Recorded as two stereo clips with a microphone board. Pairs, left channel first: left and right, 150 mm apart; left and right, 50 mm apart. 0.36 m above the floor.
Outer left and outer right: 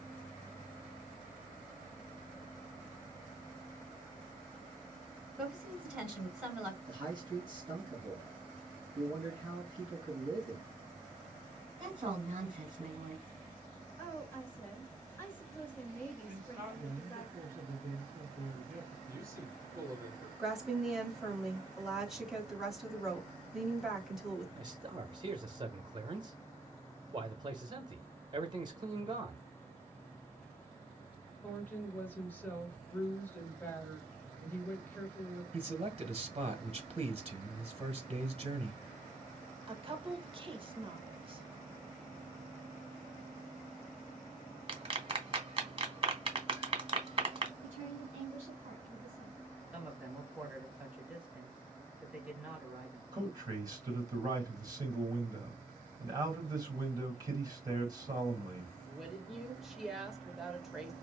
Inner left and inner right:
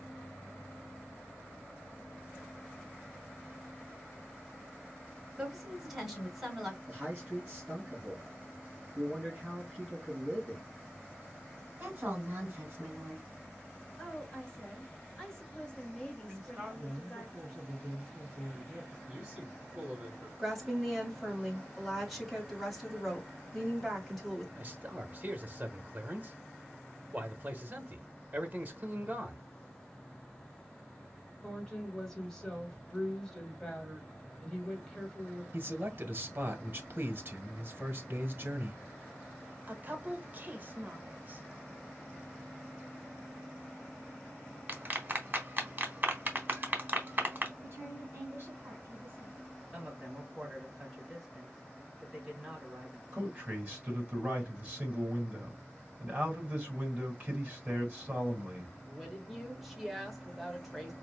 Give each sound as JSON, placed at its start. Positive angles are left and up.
{"t": 5.4, "sound": "a woman speaking", "side_deg": -5, "distance_m": 3.0}
{"t": 6.9, "sound": "a man speaking", "side_deg": -30, "distance_m": 3.5}
{"t": 11.8, "sound": "a woman speaking", "side_deg": -30, "distance_m": 4.0}
{"t": 14.0, "sound": "a woman speaking", "side_deg": 15, "distance_m": 1.7}
{"t": 16.3, "sound": "a man speaking", "side_deg": -15, "distance_m": 3.0}
{"t": 19.1, "sound": "a man speaking", "side_deg": -20, "distance_m": 2.5}
{"t": 20.4, "sound": "a woman speaking", "side_deg": 0, "distance_m": 2.0}
{"t": 24.6, "sound": "a man speaking", "side_deg": -30, "distance_m": 0.9}
{"t": 31.4, "sound": "a woman speaking", "side_deg": 10, "distance_m": 2.0}
{"t": 35.5, "sound": "a man speaking", "side_deg": -40, "distance_m": 1.2}
{"t": 39.7, "sound": "a woman speaking", "side_deg": -35, "distance_m": 1.0}
{"t": 44.7, "sound": "a clap", "side_deg": -35, "distance_m": 1.3}
{"t": 47.6, "sound": "a woman speaking", "side_deg": -40, "distance_m": 2.0}
{"t": 49.7, "sound": "a man speaking", "side_deg": -10, "distance_m": 2.0}
{"t": 53.1, "sound": "a man speaking", "side_deg": -25, "distance_m": 3.0}
{"t": 58.9, "sound": "a woman speaking", "side_deg": 0, "distance_m": 1.1}